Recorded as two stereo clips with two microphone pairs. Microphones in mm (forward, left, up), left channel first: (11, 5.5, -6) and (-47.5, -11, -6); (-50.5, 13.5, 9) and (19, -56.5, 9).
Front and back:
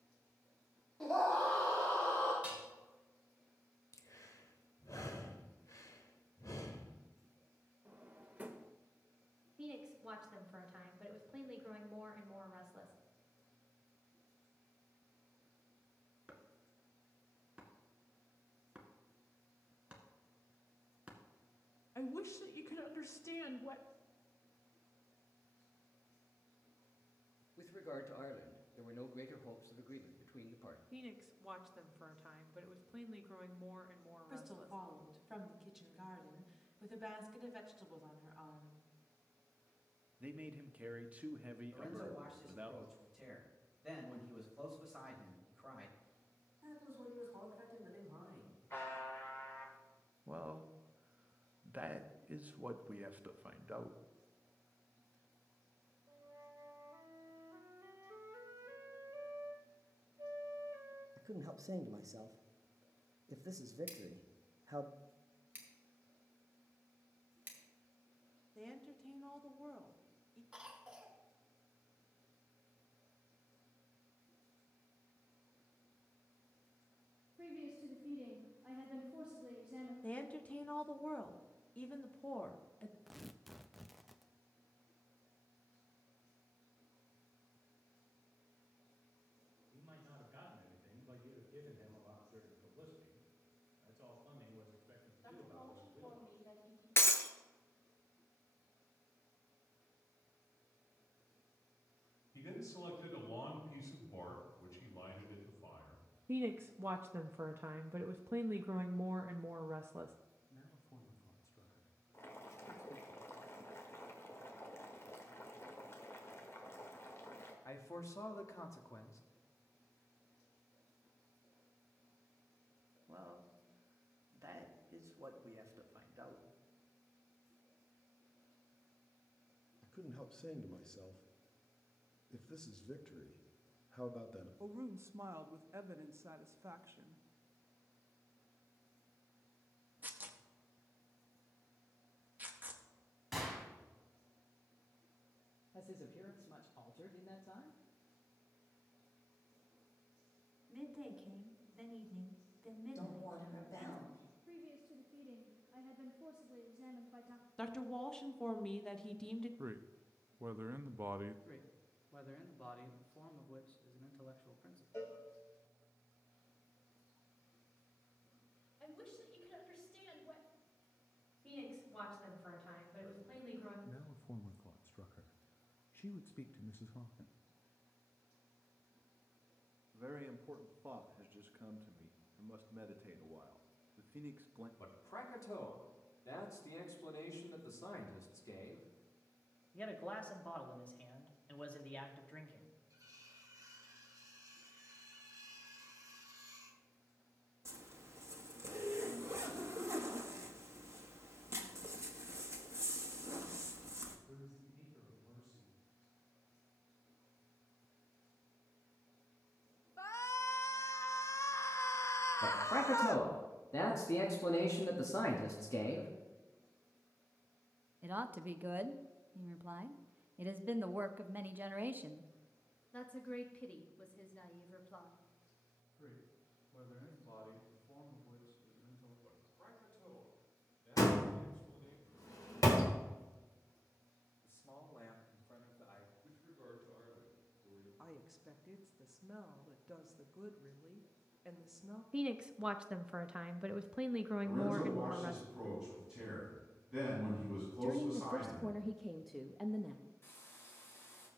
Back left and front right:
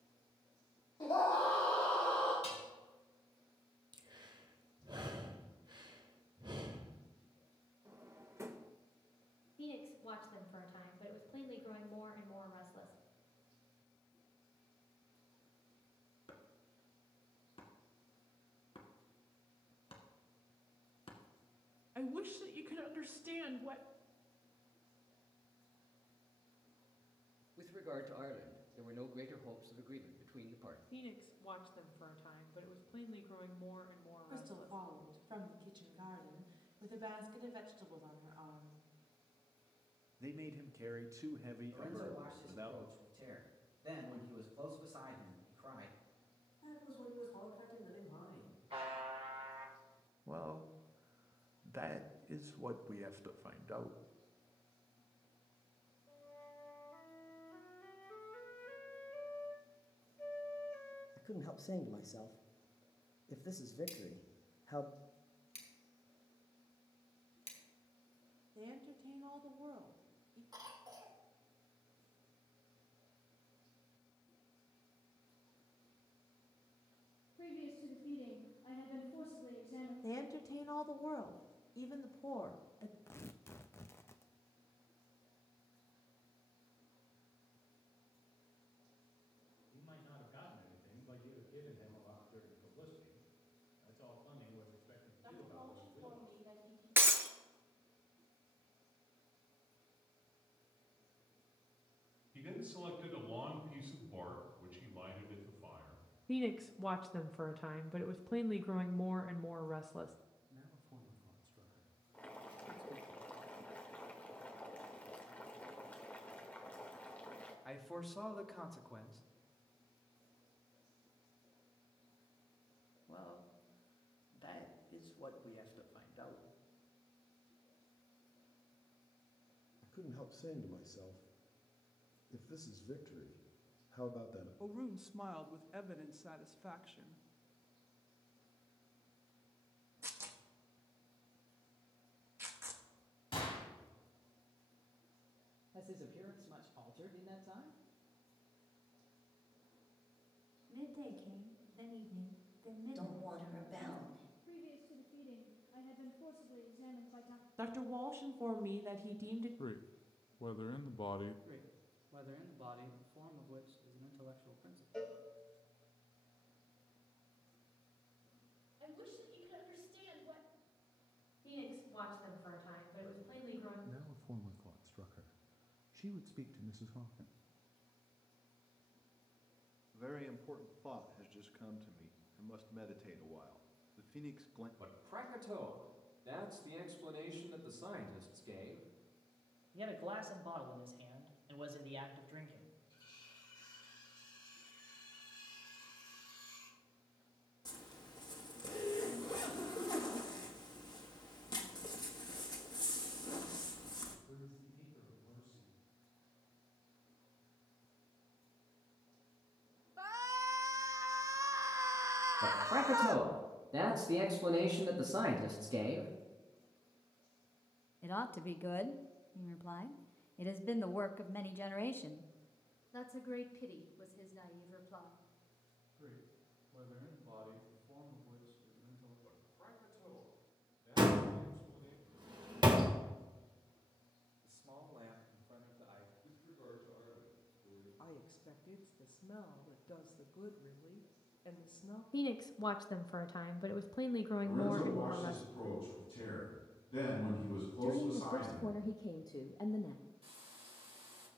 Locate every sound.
1.0 s a scream: 95° left, 2 m; by 2.3 s 75° left, 3 m
2.4 s dishes clattering: 130° left, 2 m
3.9 s breathing: 10° right, 1.0 m
7.8 s a drawer: 105° right, 0.9 m
9.6 s a woman speaking: 120° left, 2.5 m
16.3 s chopping: 125° left, 1.7 m
21.9 s a woman speaking: 15° left, 1.1 m
27.6 s a man speaking: straight ahead, 1.2 m
30.9 s a woman speaking: 110° left, 1.0 m
34.3 s a woman speaking: 75° right, 2.5 m
40.2 s a man speaking: 100° right, 1.0 m
41.7 s a man speaking: 85° right, 2 m
46.6 s a man speaking: 145° left, 5 m
48.7 s a buzzer: 30° right, 2.0 m
50.3 s a man speaking: 105° right, 0.9 m
56.1 s a flute: 155° right, 1.5 m
61.2 s a man speaking: 170° right, 0.8 m
63.9 s scissors: 135° left, 1.9 m
68.5 s a woman speaking: 70° right, 1.4 m
70.5 s a cough: 90° right, 1.7 m
77.4 s a woman speaking: 125° left, 2.0 m
80.0 s a woman speaking: 80° left, 1.1 m
83.1 s tearing paper: 110° left, 0.5 m
89.7 s a man speaking: 135° left, 2.5 m
95.2 s a woman speaking: 5° right, 5.5 m
97.0 s breaking glass: 10° left, 1.0 m
102.3 s a man speaking: 25° left, 4.5 m
106.3 s a woman speaking: 135° right, 0.5 m
110.5 s a man speaking: 10° right, 1.9 m
112.1 s boiling: 60° left, 1.4 m
117.7 s a man speaking: 45° left, 1.2 m
123.1 s a man speaking: 165° left, 1.5 m
129.8 s a man speaking: 90° left, 1.1 m
134.6 s a woman speaking: 130° right, 0.7 m
140.0 s tearing paper: 105° right, 1.0 m
143.3 s a gunshot: 105° left, 2.5 m
145.7 s a man speaking: 15° right, 0.9 m
150.7 s a woman speaking: 85° right, 2 m
152.9 s a woman speaking: 45° left, 5 m
154.5 s a woman speaking: 125° left, 1.3 m
157.6 s a woman speaking: 55° right, 0.9 m
159.6 s a man speaking: 155° left, 0.6 m
161.4 s a man speaking: 55° right, 1.3 m
164.9 s a cowbell: 55° left, 2.5 m
168.8 s a woman speaking: 55° right, 4 m
171.4 s a woman speaking: 95° left, 5 m
173.8 s a man speaking: 15° right, 0.5 m
179.9 s a man speaking: 125° right, 1.0 m
184.8 s a man speaking: 5° right, 2 m
189.7 s a man speaking: 50° right, 1.7 m
192.9 s cutlery clinking: 175° left, 1.7 m
197.7 s a zipper: 170° left, 1.4 m
204.3 s a man speaking: 115° left, 3 m
210.0 s a shout: straight ahead, 0.6 m
212.4 s a man speaking: 5° right, 1.3 m
218.0 s a woman speaking: 175° right, 0.7 m
222.9 s a woman speaking: 80° left, 1.3 m
226.0 s a man speaking: 10° right, 4.5 m
229.2 s a man speaking: 80° left, 3.5 m
231.0 s a door slam: 5° right, 1.6 m
234.4 s a man speaking: 35° right, 3.5 m
236.2 s a man speaking: 110° left, 5.5 m
238.0 s a woman speaking: 115° left, 0.8 m
242.1 s a woman speaking: 135° left, 0.5 m
244.4 s a man speaking: 115° left, 5.5 m
247.8 s a woman speaking: 110° left, 0.6 m
250.2 s frying: 35° right, 2.5 m